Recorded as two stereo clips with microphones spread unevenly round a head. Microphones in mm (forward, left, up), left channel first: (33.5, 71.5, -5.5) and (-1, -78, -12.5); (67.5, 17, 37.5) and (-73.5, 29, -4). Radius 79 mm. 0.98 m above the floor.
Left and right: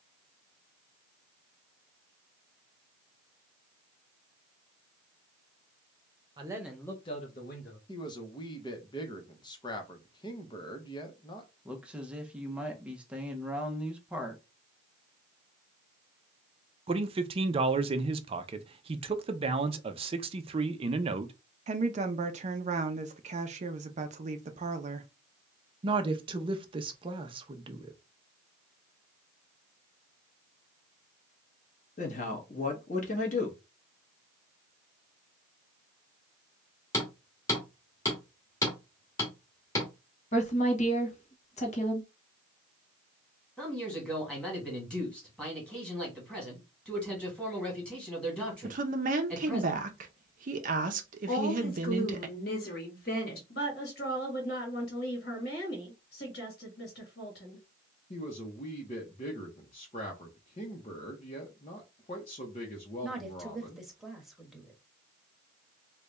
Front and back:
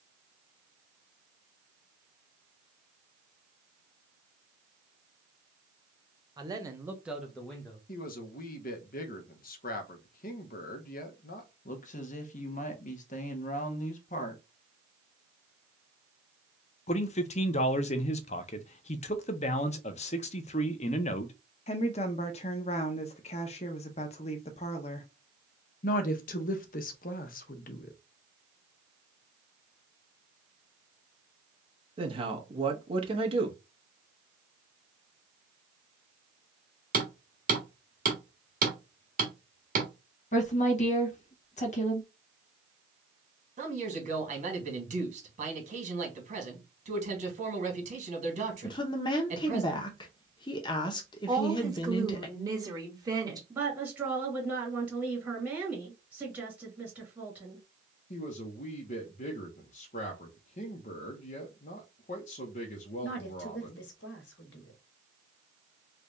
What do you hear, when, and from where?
6.4 s a man speaking: 155° right, 0.8 m; by 7.8 s 80° left, 1.2 m
7.9 s a man speaking: 15° left, 0.9 m
11.7 s a man speaking: 30° right, 0.8 m
16.9 s a man speaking: 55° right, 0.6 m
21.7 s a woman speaking: 60° right, 0.6 m
25.8 s a woman speaking: 45° right, 0.7 m
32.0 s a man speaking: 125° left, 1.1 m
36.9 s hammering: 150° left, 1.5 m
40.3 s a woman speaking: 35° left, 1.4 m
43.6 s a man speaking: 160° left, 1.7 m
48.6 s a woman speaking: 75° right, 0.7 m
51.3 s a woman speaking: 115° left, 1.6 m
53.5 s a woman speaking: 100° left, 2.0 m
58.1 s a man speaking: 30° left, 0.8 m
63.0 s a woman speaking: 15° right, 1.3 m